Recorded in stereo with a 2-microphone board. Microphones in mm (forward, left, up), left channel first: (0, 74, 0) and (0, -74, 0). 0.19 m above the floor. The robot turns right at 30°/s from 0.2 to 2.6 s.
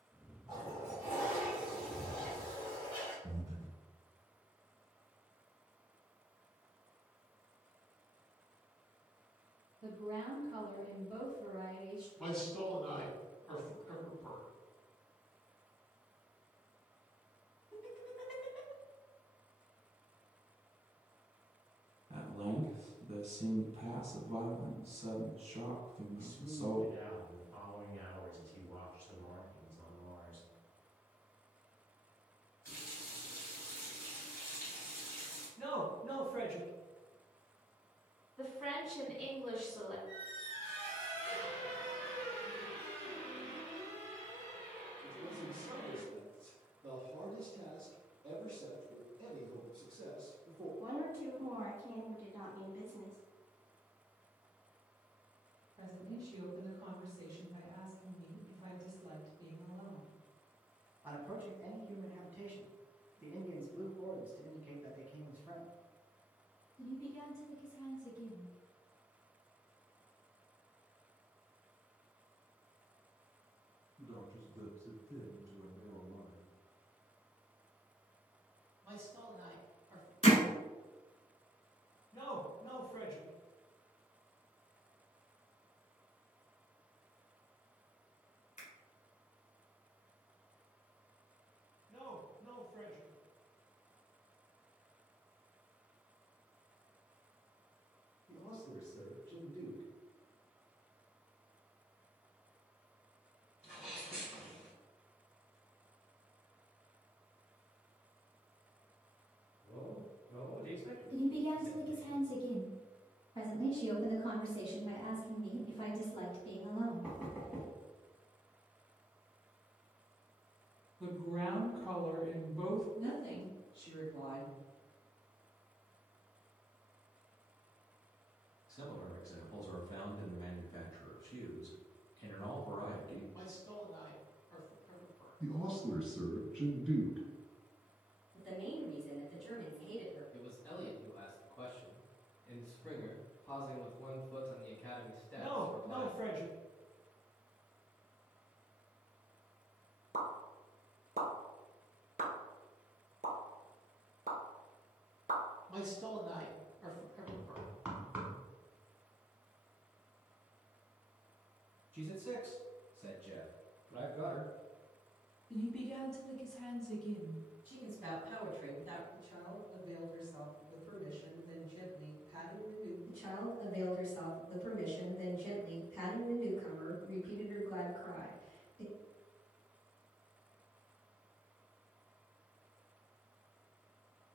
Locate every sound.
0.5 s a toilet flushing: 40° right, 1.7 m; by 3.1 s 20° left, 1.7 m
3.2 s breathing: 25° right (ahead or behind), 1.1 m
9.8 s a woman speaking: 10° right (ahead or behind), 1.2 m
12.2 s a man speaking: 5° left (ahead or behind), 1.1 m
17.7 s laughter: 5° right (ahead or behind), 1.1 m
22.1 s a man speaking: 50° right (ahead or behind), 1.6 m
26.1 s a man speaking: 10° left (ahead or behind), 2.0 m
32.6 s a running tap: 20° left (ahead or behind), 1.8 m
35.6 s a man speaking: 5° left (ahead or behind), 1.9 m
38.4 s a woman speaking: centre (ahead or behind), 1.9 m
40.1 s a squeak: 50° left (ahead or behind), 2.0 m
45.0 s a man speaking: 25° right (ahead or behind), 1.2 m
50.8 s a woman speaking: 15° right (ahead or behind), 1.2 m
55.8 s a woman speaking: 25° right (ahead or behind), 1.6 m
61.0 s a man speaking: 10° right (ahead or behind), 1.2 m
66.8 s a woman speaking: 25° left (ahead or behind), 1.5 m
74.0 s a man speaking: 25° right (ahead or behind), 2.0 m
78.8 s a man speaking: 15° right (ahead or behind), 1.3 m
80.2 s hammering: 45° left (ahead or behind), 0.7 m
82.1 s a man speaking: 25° left (ahead or behind), 1.2 m
88.6 s a finger snap: 55° left (ahead or behind), 1.2 m
91.9 s a man speaking: 5° left (ahead or behind), 1.2 m
98.3 s a man speaking: 25° left (ahead or behind), 1.3 m
103.6 s a sneeze: 5° left (ahead or behind), 1.6 m
109.6 s a man speaking: 10° left (ahead or behind), 1.9 m
111.1 s a woman speaking: 35° left (ahead or behind), 1.4 m
113.3 s a woman speaking: 40° left (ahead or behind), 1.4 m
117.0 s knocking: 10° right (ahead or behind), 1.4 m
121.0 s a woman speaking: centre (ahead or behind), 1.3 m
123.0 s a woman speaking: 35° left (ahead or behind), 1.6 m
128.7 s a man speaking: 25° left (ahead or behind), 1.0 m
133.3 s a man speaking: 25° left (ahead or behind), 1.1 m
135.4 s a man speaking: 10° left (ahead or behind), 1.7 m
138.3 s a woman speaking: centre (ahead or behind), 1.6 m
140.3 s a man speaking: 10° left (ahead or behind), 1.1 m
145.4 s a man speaking: 15° right (ahead or behind), 1.0 m
150.1 s a pop: 70° right (ahead or behind), 0.8 m
155.7 s a man speaking: 5° right (ahead or behind), 1.0 m
157.3 s knocking: 10° right (ahead or behind), 1.0 m
161.9 s a man speaking: 15° right (ahead or behind), 1.4 m
165.5 s a woman speaking: 5° left (ahead or behind), 1.0 m
167.7 s a woman speaking: 10° right (ahead or behind), 1.7 m
169.1 s a woman speaking: 35° right (ahead or behind), 1.5 m
173.1 s a woman speaking: 15° left (ahead or behind), 1.9 m